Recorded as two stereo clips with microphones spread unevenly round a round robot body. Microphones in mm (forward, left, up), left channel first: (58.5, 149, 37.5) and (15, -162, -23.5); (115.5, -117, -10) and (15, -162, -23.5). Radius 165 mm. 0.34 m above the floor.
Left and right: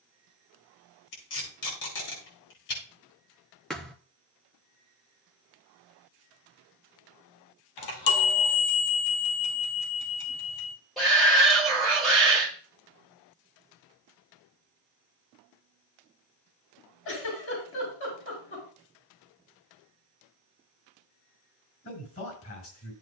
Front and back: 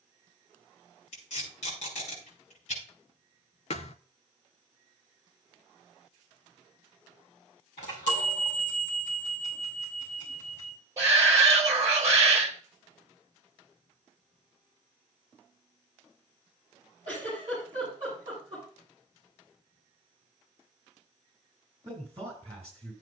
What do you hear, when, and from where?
1.1 s tape being pulled: 50° left, 5 m
3.7 s a thud: 5° right, 0.9 m
7.8 s a chime: 65° left, 1.7 m
11.0 s a shout: 170° right, 0.9 m
17.1 s a giggle: 140° left, 5 m
21.9 s a man speaking: 135° left, 5 m